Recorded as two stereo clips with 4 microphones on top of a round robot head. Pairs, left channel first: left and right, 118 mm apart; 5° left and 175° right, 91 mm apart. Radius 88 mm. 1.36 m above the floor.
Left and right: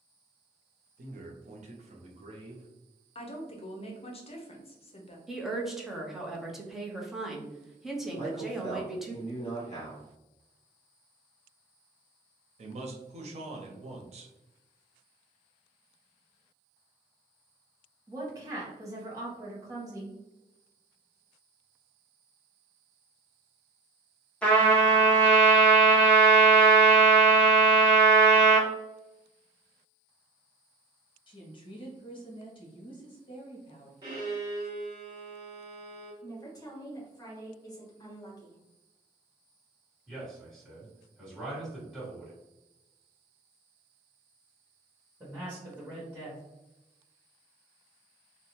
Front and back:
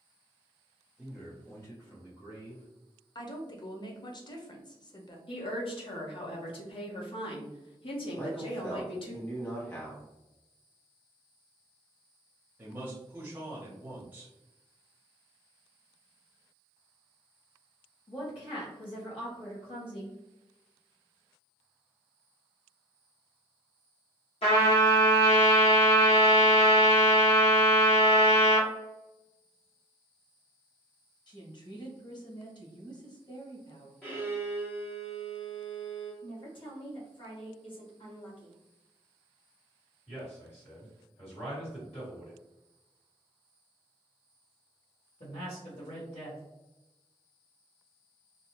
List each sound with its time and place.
1.0 s a man speaking: 90° right, 0.7 m; by 2.7 s 40° right, 1.2 m
3.1 s a woman speaking: 50° left, 0.7 m
5.3 s a woman speaking: 5° right, 0.8 m
8.2 s a man speaking: 55° left, 1.2 m
12.6 s a man speaking: 100° right, 0.8 m
18.1 s a woman speaking: 25° right, 1.4 m
24.4 s a trumpet: 10° left, 1.2 m
31.3 s a woman speaking: 45° left, 1.2 m
34.0 s a violin: 65° right, 0.8 m
36.2 s a woman speaking: 30° left, 1.3 m
40.1 s a man speaking: 10° right, 1.8 m
45.2 s a man speaking: 15° right, 1.4 m